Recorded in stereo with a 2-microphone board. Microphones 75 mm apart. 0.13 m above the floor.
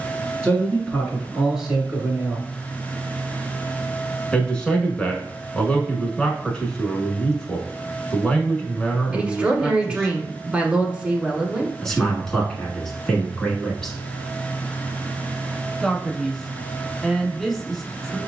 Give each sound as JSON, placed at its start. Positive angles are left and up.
{"t": 0.4, "sound": "a man speaking", "side_deg": 20, "distance_m": 1.6}
{"t": 4.3, "sound": "a man speaking", "side_deg": 10, "distance_m": 1.0}
{"t": 9.1, "sound": "a woman speaking", "side_deg": -15, "distance_m": 1.2}
{"t": 11.8, "sound": "a man speaking", "side_deg": 10, "distance_m": 1.5}
{"t": 15.8, "sound": "a man speaking", "side_deg": 5, "distance_m": 1.0}